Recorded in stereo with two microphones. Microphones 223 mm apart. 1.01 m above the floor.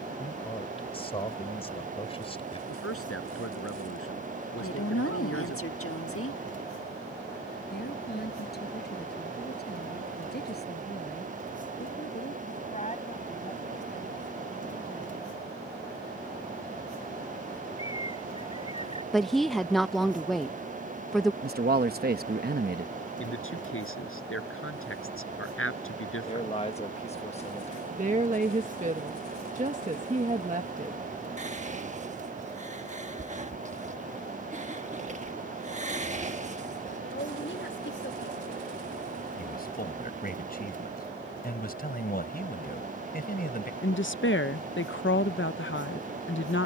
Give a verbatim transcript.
What softens the harsher step? The first step toward the revolution was I taken many years ago. answered Jonesy. Thereupon he took her to the top of the tower, prodigiously high, with the little bride But he had not long to wait, for the Mister Waller's face grew animated. In the two cases, their contexts are apt to be different. There lies our peaceful soul. There lay his fiddle, just as he had left it. He was full of their great achievements, and was telling what he would do if any of them... In despair, they crawled about the hive, and did not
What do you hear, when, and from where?
0.2 s a man speaking: 25° left (ahead or behind)
2.7 s a man speaking: 80° left
4.6 s a woman speaking: 75° left (ahead or behind)
7.7 s a woman speaking: 45° left (ahead or behind)
12.5 s a woman speaking: 35° left (ahead or behind)
17.8 s a bird: 25° left (ahead or behind)
19.1 s a woman speaking: centre (ahead or behind)
21.4 s a man speaking: 45° right (ahead or behind)
23.2 s a man speaking: 70° left (ahead or behind)
26.3 s a man speaking: 30° left (ahead or behind)
27.9 s a woman speaking: 35° right (ahead or behind)
31.4 s whispering: 35° right (ahead or behind)
37.1 s a woman speaking: 55° left (ahead or behind)
39.4 s a man speaking: 40° left (ahead or behind)
43.8 s a woman speaking: 60° left (ahead or behind)